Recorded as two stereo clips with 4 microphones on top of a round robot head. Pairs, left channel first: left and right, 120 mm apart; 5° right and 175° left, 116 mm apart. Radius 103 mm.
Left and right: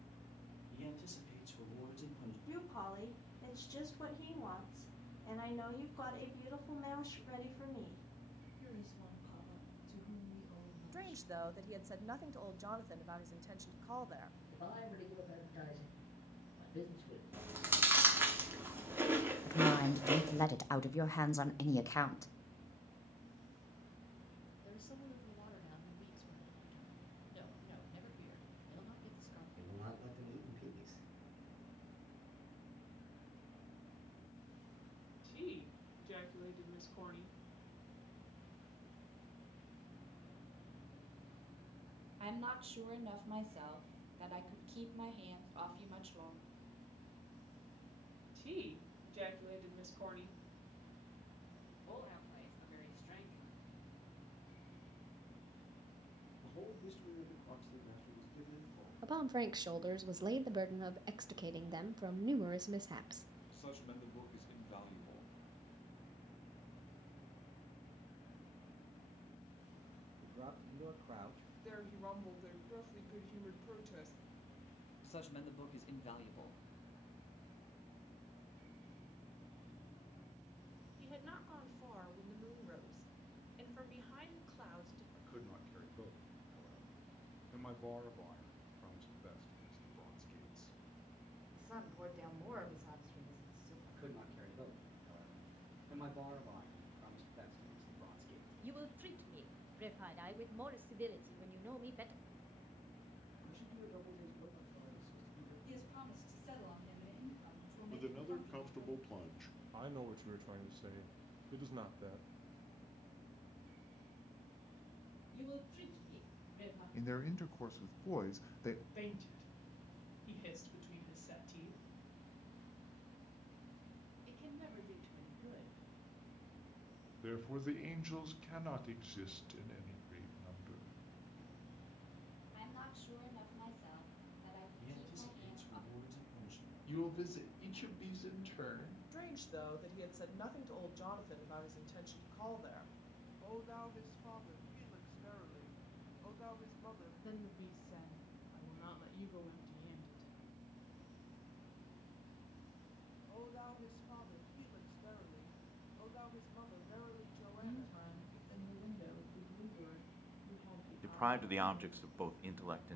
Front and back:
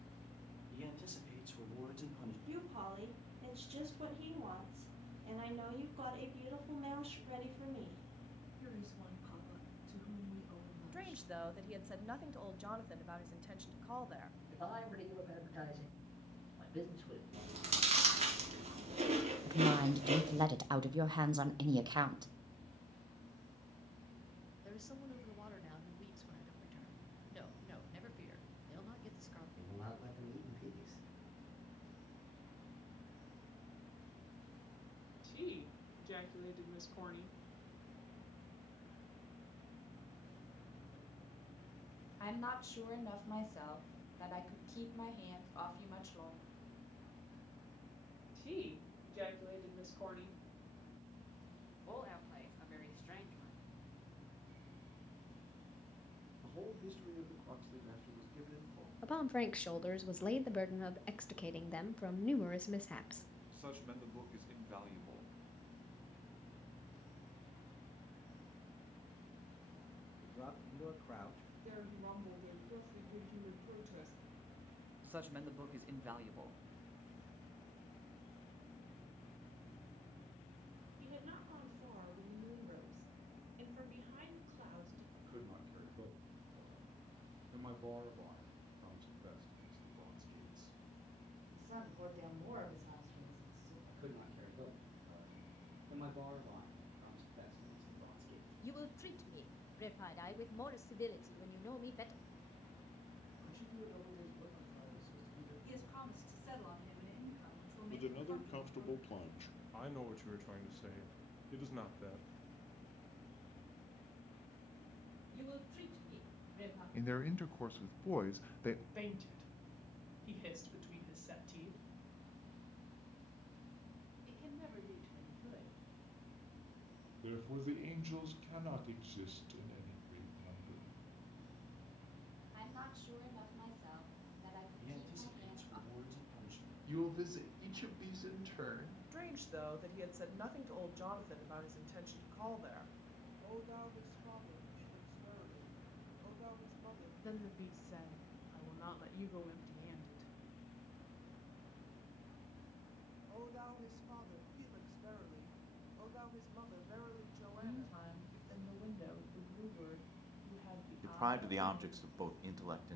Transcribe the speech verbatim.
He anticipates rewards and punishments. You, Polly, it's just what he wants, and I know you've got a beautiful mash ready for me. Here is one, Papa, to whom we owe much. Strange, though, that he had said nothing to old Jonathan about his intention to call there. If I were to give up advertising, my business would... Mind, don't let it out of your hands on any account. There is someone over the water now who weeps when I don't return. No, no, never fear. They'll not get the scarf. You will not let them eat in peace. Tea, ejaculated Miss Corny. I'm not sure enough myself that I could keep my hands off you much longer. Tea, ejaculated Miss Corny. Bull outlay, a very strange one. The whole history of the Croxley Master was given in full. Upon Frank's shoulders was laid the burden of extricating them from numerous mishaps. Such men the book is invaluable. He dropped into a crouch. There he rumbled a roughly good-humored protest. Such men the book is invaluable. He had not gone far when the moon rose, and from behind the clouds... I could not carry both, however, and my bar of iron promised best against the bronze gates. The sun poured down more of his hot streams than silver. I could not carry both, however, and my bar of iron promised best against the bronze gates. You will treat me, replied I, with more civility when you know me better. Could you do a double day's work on Friday so as to be there? He has promised to settle on him an income which will make... With another comfortable plunge. I know what you were trying to say. It is not that. You will treat me, replied... In their intercourse with boys, they... Fainted, he hissed between his set teeth. It can never lead to any good. Therefore the angels cannot exist in any great number. I'm not sure enough myself that I could keep my hands off... rewards and punishment. You will visit each of these in turn. Strange, though, that he had said nothing to old Jonathan about his intention to call there. O thou his father, Felix, verily. O thou his mother. Then the beast said, I will not let you go empty-handed. O thou his father, Felix, verily. O thou his mother, verily, Joanna. Meantime, from the window, the bluebird, who had the... Deprived of the objects of both intellect and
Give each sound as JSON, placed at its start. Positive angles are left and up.
{"t": 0.7, "sound": "a man speaking", "azimuth_deg": 70, "distance_m": 2.5}
{"t": 2.5, "sound": "a woman speaking", "azimuth_deg": 150, "distance_m": 1.5}
{"t": 8.6, "sound": "a woman speaking", "azimuth_deg": 65, "distance_m": 6.0}
{"t": 10.9, "sound": "a woman speaking", "azimuth_deg": -115, "distance_m": 0.5}
{"t": 14.5, "sound": "a man speaking", "azimuth_deg": 85, "distance_m": 5.0}
{"t": 17.3, "sound": "chewing", "azimuth_deg": -160, "distance_m": 1.1}
{"t": 19.4, "sound": "a woman speaking", "azimuth_deg": 145, "distance_m": 0.7}
{"t": 24.6, "sound": "a woman speaking", "azimuth_deg": 80, "distance_m": 1.3}
{"t": 29.6, "sound": "a man speaking", "azimuth_deg": -95, "distance_m": 1.9}
{"t": 35.2, "sound": "a woman speaking", "azimuth_deg": 45, "distance_m": 1.6}
{"t": 42.2, "sound": "a woman speaking", "azimuth_deg": -65, "distance_m": 1.2}
{"t": 48.4, "sound": "a woman speaking", "azimuth_deg": -110, "distance_m": 1.7}
{"t": 51.9, "sound": "a woman speaking", "azimuth_deg": 70, "distance_m": 2.0}
{"t": 56.4, "sound": "a man speaking", "azimuth_deg": 100, "distance_m": 1.9}
{"t": 59.0, "sound": "a woman speaking", "azimuth_deg": -80, "distance_m": 0.6}
{"t": 63.5, "sound": "a man speaking", "azimuth_deg": 100, "distance_m": 1.4}
{"t": 70.2, "sound": "a man speaking", "azimuth_deg": -85, "distance_m": 0.6}
{"t": 71.6, "sound": "a woman speaking", "azimuth_deg": 180, "distance_m": 1.9}
{"t": 75.0, "sound": "a man speaking", "azimuth_deg": 100, "distance_m": 1.0}
{"t": 81.0, "sound": "a woman speaking", "azimuth_deg": 180, "distance_m": 1.9}
{"t": 85.1, "sound": "a man speaking", "azimuth_deg": 170, "distance_m": 1.3}
{"t": 91.5, "sound": "a woman speaking", "azimuth_deg": -170, "distance_m": 2.5}
{"t": 93.9, "sound": "a man speaking", "azimuth_deg": -160, "distance_m": 1.9}
{"t": 98.6, "sound": "a woman speaking", "azimuth_deg": -35, "distance_m": 0.7}
{"t": 103.4, "sound": "a man speaking", "azimuth_deg": 50, "distance_m": 6.0}
{"t": 105.6, "sound": "a woman speaking", "azimuth_deg": 65, "distance_m": 6.0}
{"t": 107.9, "sound": "a man speaking", "azimuth_deg": 0, "distance_m": 0.9}
{"t": 109.7, "sound": "a man speaking", "azimuth_deg": -95, "distance_m": 0.6}
{"t": 115.3, "sound": "a woman speaking", "azimuth_deg": 75, "distance_m": 4.0}
{"t": 116.9, "sound": "a man speaking", "azimuth_deg": 50, "distance_m": 0.5}
{"t": 119.0, "sound": "a woman speaking", "azimuth_deg": 95, "distance_m": 3.5}
{"t": 124.3, "sound": "a woman speaking", "azimuth_deg": -105, "distance_m": 1.2}
{"t": 127.2, "sound": "a man speaking", "azimuth_deg": -175, "distance_m": 1.3}
{"t": 132.5, "sound": "a woman speaking", "azimuth_deg": 125, "distance_m": 2.5}
{"t": 134.8, "sound": "a man speaking", "azimuth_deg": 105, "distance_m": 3.5}
{"t": 136.9, "sound": "a man speaking", "azimuth_deg": 125, "distance_m": 1.6}
{"t": 139.1, "sound": "a woman speaking", "azimuth_deg": 120, "distance_m": 1.3}
{"t": 143.4, "sound": "a woman speaking", "azimuth_deg": 170, "distance_m": 1.3}
{"t": 147.2, "sound": "a woman speaking", "azimuth_deg": 50, "distance_m": 0.7}
{"t": 153.3, "sound": "a woman speaking", "azimuth_deg": 120, "distance_m": 1.3}
{"t": 157.6, "sound": "a woman speaking", "azimuth_deg": 60, "distance_m": 4.0}
{"t": 161.0, "sound": "a man speaking", "azimuth_deg": -155, "distance_m": 0.7}